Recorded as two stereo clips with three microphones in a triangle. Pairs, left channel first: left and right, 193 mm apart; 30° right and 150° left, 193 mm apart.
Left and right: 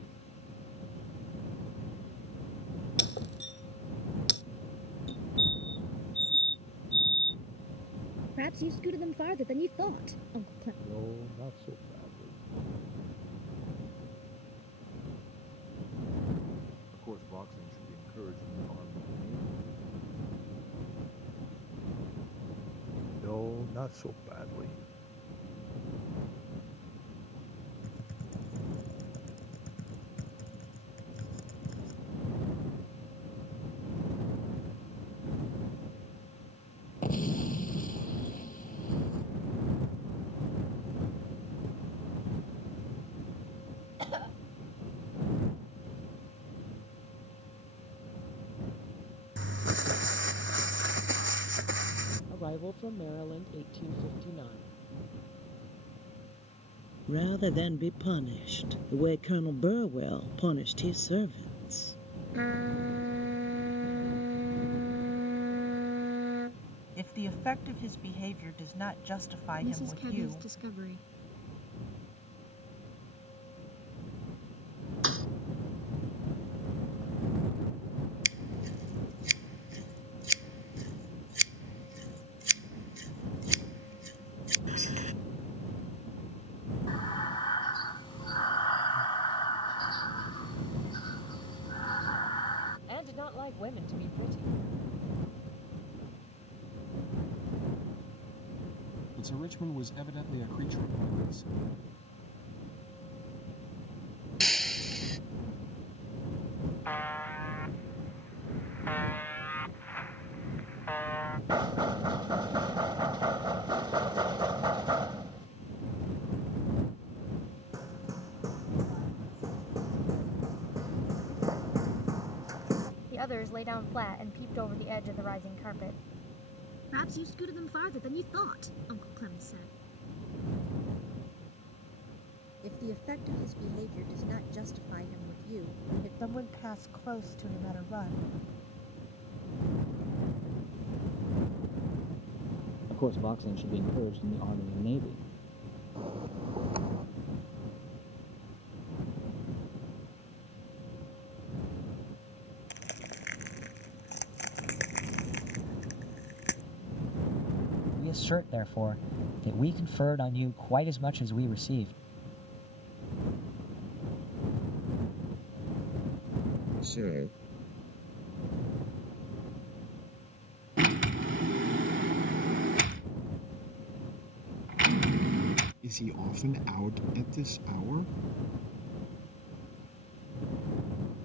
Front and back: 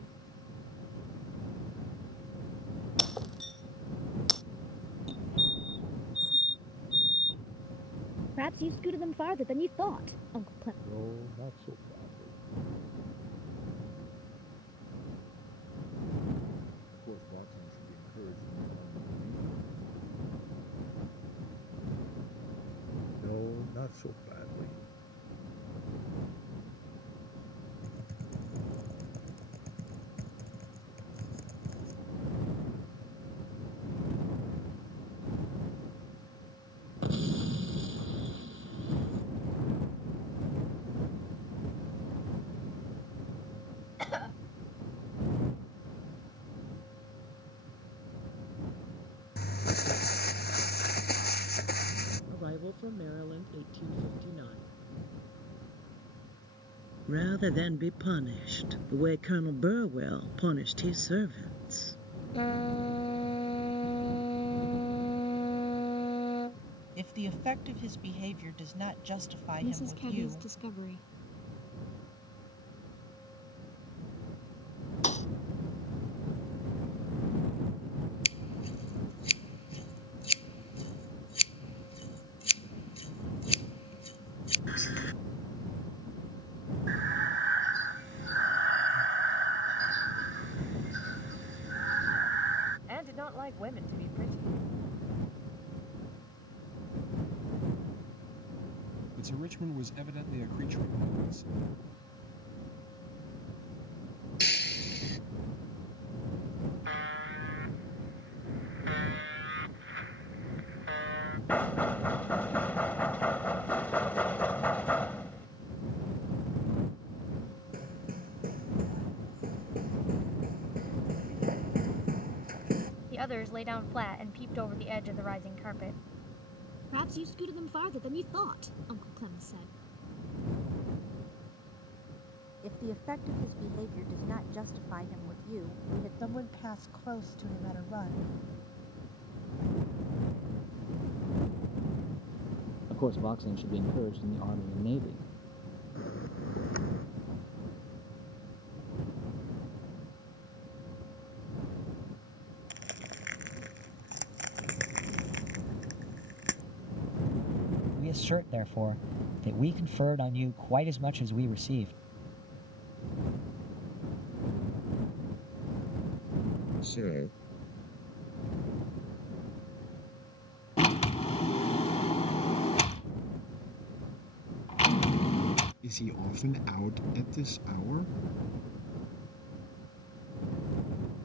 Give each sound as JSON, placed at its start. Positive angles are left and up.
{"t": 3.0, "sound": "breaking glass", "azimuth_deg": 60}
{"t": 5.1, "sound": "a fire alarm", "azimuth_deg": 95}
{"t": 8.4, "sound": "a woman speaking", "azimuth_deg": -125}
{"t": 10.8, "sound": "a man speaking", "azimuth_deg": -150}
{"t": 16.9, "sound": "a man speaking", "azimuth_deg": 0}
{"t": 23.2, "sound": "a man speaking", "azimuth_deg": 0}
{"t": 27.8, "sound": "typing on a keyboard", "azimuth_deg": 110}
{"t": 37.0, "sound": "an explosion", "azimuth_deg": 140}
{"t": 44.0, "sound": "a cough", "azimuth_deg": -120}
{"t": 49.4, "sound": "crumpling", "azimuth_deg": -70}
{"t": 52.3, "sound": "a woman speaking", "azimuth_deg": 155}
{"t": 57.1, "sound": "a woman speaking", "azimuth_deg": 145}
{"t": 62.3, "sound": "a trumpet", "azimuth_deg": -90}
{"t": 67.0, "sound": "a woman speaking", "azimuth_deg": 165}
{"t": 69.6, "sound": "a woman speaking", "azimuth_deg": -85}
{"t": 75.0, "sound": "a thud", "azimuth_deg": -85}
{"t": 78.2, "sound": "scissors", "azimuth_deg": -90}
{"t": 84.7, "sound": "whispering", "azimuth_deg": -40}
{"t": 86.9, "sound": "breathing", "azimuth_deg": 155}
{"t": 92.9, "sound": "a woman speaking", "azimuth_deg": 85}
{"t": 99.2, "sound": "a man speaking", "azimuth_deg": 145}
{"t": 104.4, "sound": "breaking glass", "azimuth_deg": 0}
{"t": 106.8, "sound": "a buzzer", "azimuth_deg": 170}
{"t": 111.5, "sound": "knocking", "azimuth_deg": -100}
{"t": 117.7, "sound": "hammering", "azimuth_deg": -165}
{"t": 123.1, "sound": "a woman speaking", "azimuth_deg": 55}
{"t": 126.9, "sound": "a woman speaking", "azimuth_deg": 95}
{"t": 132.6, "sound": "a woman speaking", "azimuth_deg": -125}
{"t": 136.2, "sound": "a woman speaking", "azimuth_deg": 25}
{"t": 142.9, "sound": "a man speaking", "azimuth_deg": 35}
{"t": 145.9, "sound": "a bell", "azimuth_deg": -25}
{"t": 152.7, "sound": "crushing", "azimuth_deg": 125}
{"t": 158.0, "sound": "a man speaking", "azimuth_deg": 135}
{"t": 166.8, "sound": "a man speaking", "azimuth_deg": -60}
{"t": 170.8, "sound": "a sliding door", "azimuth_deg": -90}
{"t": 175.8, "sound": "a man speaking", "azimuth_deg": -50}